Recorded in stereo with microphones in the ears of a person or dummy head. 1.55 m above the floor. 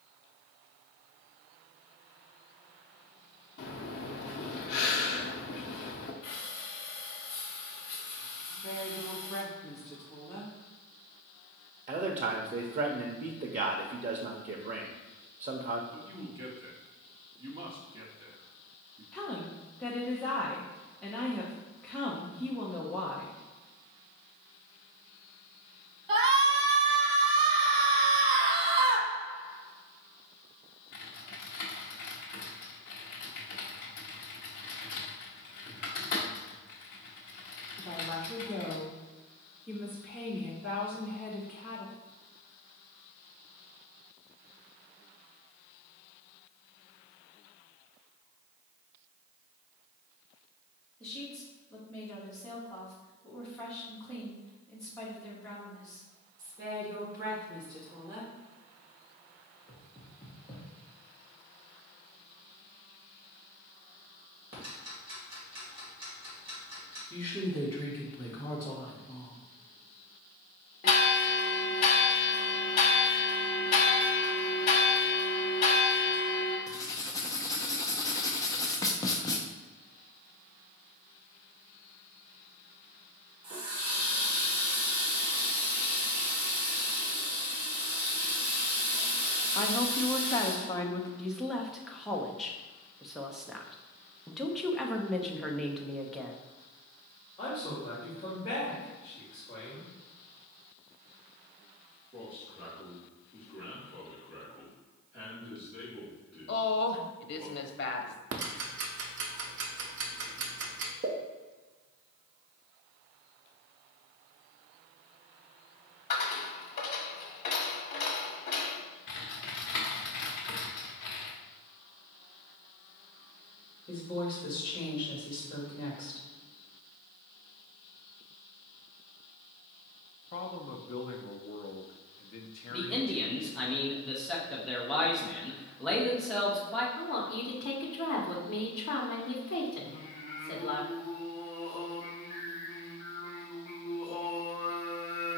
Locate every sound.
3.6 s breathing: 60° left (ahead or behind), 0.9 m
6.2 s breathing: 30° left (ahead or behind), 1.0 m
8.4 s a woman speaking: 5° left (ahead or behind), 1.4 m
11.9 s a man speaking: 35° right (ahead or behind), 0.5 m
15.9 s a man speaking: 35° right (ahead or behind), 1.1 m
19.1 s a woman speaking: 5° left (ahead or behind), 0.7 m
26.1 s a shout: 40° right (ahead or behind), 0.9 m
30.9 s typing on a keyboard: 45° left (ahead or behind), 0.8 m
37.8 s a woman speaking: 10° right (ahead or behind), 2 m
51.0 s a woman speaking: 5° left (ahead or behind), 1.7 m
56.4 s a woman speaking: 30° right (ahead or behind), 1.9 m
59.7 s knocking: 10° left (ahead or behind), 1.3 m
64.5 s ticking: 35° right (ahead or behind), 1.7 m
67.1 s a woman speaking: 15° left (ahead or behind), 2 m
70.8 s a bell: 30° left (ahead or behind), 0.9 m
76.7 s writing: 15° left (ahead or behind), 0.5 m
83.4 s a running tap: 40° right (ahead or behind), 1.7 m
89.5 s a woman speaking: 20° left (ahead or behind), 0.6 m
91.2 s a woman speaking: 5° right (ahead or behind), 0.6 m
97.4 s a man speaking: 15° left (ahead or behind), 1.8 m
102.1 s a man speaking: 15° right (ahead or behind), 1.8 m
106.5 s a woman speaking: 75° left (ahead or behind), 0.8 m
108.3 s ticking: 80° right, 0.6 m
111.0 s a pop: 35° right (ahead or behind), 0.6 m
116.1 s a dropped coin: 55° left (ahead or behind), 1.4 m
119.1 s typing on a keyboard: 55° left (ahead or behind), 1.0 m
123.9 s a woman speaking: 25° left (ahead or behind), 1.5 m
130.3 s a man speaking: 35° left (ahead or behind), 0.6 m
132.7 s a man speaking: centre (ahead or behind), 1.0 m
137.0 s a woman speaking: 50° left (ahead or behind), 1.1 m
139.8 s singing: 30° left (ahead or behind), 1.3 m